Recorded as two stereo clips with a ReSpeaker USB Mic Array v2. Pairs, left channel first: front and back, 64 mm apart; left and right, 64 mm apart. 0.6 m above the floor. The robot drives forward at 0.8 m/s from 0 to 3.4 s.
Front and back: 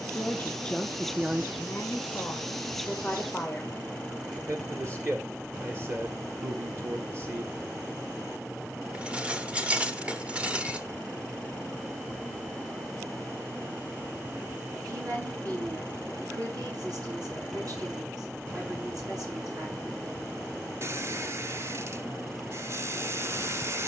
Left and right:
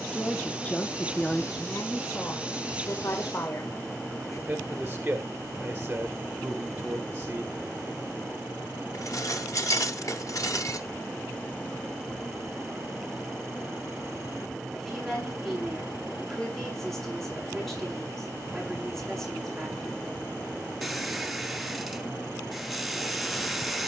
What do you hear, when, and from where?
0.1 s a woman speaking: 25° left, 1.2 m; by 1.4 s 135° left, 1.0 m
1.5 s a woman speaking: 50° left, 2.5 m; by 4.4 s 90° left, 1.9 m
4.5 s a man speaking: 150° right, 1.6 m
8.9 s dishes clattering: 110° left, 1.1 m
14.7 s a woman speaking: 175° left, 6.5 m
20.8 s a squeak: 175° right, 0.7 m